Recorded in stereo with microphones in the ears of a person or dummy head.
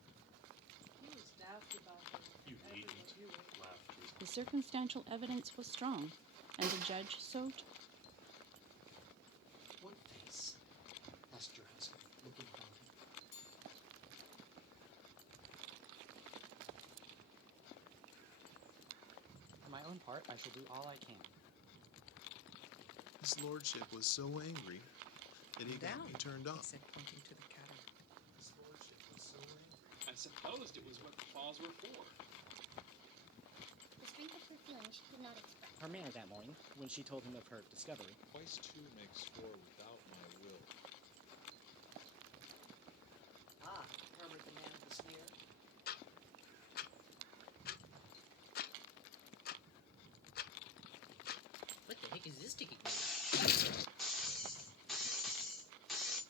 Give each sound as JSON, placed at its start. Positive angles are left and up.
{"t": 1.0, "sound": "a woman speaking", "side_deg": -15, "distance_m": 3.0}
{"t": 2.5, "sound": "a man speaking", "side_deg": 5, "distance_m": 3.5}
{"t": 4.2, "sound": "a woman speaking", "side_deg": -30, "distance_m": 0.6}
{"t": 6.6, "sound": "a gunshot", "side_deg": -50, "distance_m": 2.5}
{"t": 9.8, "sound": "a man speaking", "side_deg": 0, "distance_m": 3.0}
{"t": 13.3, "sound": "a chime", "side_deg": 35, "distance_m": 3.0}
{"t": 19.7, "sound": "a man speaking", "side_deg": -20, "distance_m": 1.1}
{"t": 23.2, "sound": "a man speaking", "side_deg": 80, "distance_m": 0.6}
{"t": 25.6, "sound": "a woman speaking", "side_deg": 50, "distance_m": 0.8}
{"t": 28.4, "sound": "a man speaking", "side_deg": -60, "distance_m": 5.5}
{"t": 30.1, "sound": "a man speaking", "side_deg": -45, "distance_m": 2.5}
{"t": 34.0, "sound": "a woman speaking", "side_deg": -30, "distance_m": 1.8}
{"t": 35.8, "sound": "a man speaking", "side_deg": -5, "distance_m": 0.6}
{"t": 38.3, "sound": "a man speaking", "side_deg": 40, "distance_m": 1.0}
{"t": 43.6, "sound": "a man speaking", "side_deg": 0, "distance_m": 4.0}
{"t": 45.9, "sound": "ticking", "side_deg": 45, "distance_m": 0.6}
{"t": 52.9, "sound": "breaking glass", "side_deg": 5, "distance_m": 1.8}